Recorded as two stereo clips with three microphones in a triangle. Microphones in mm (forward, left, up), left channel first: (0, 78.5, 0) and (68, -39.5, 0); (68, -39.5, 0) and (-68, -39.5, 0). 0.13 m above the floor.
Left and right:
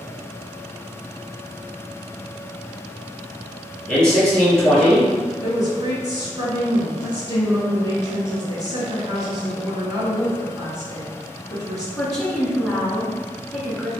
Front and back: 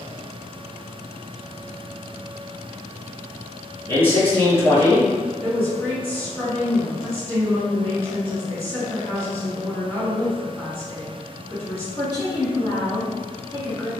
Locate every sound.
3.9 s a man speaking: 45° left, 1.4 m
5.4 s a woman speaking: 60° right, 1.3 m
12.0 s a woman speaking: 35° left, 1.2 m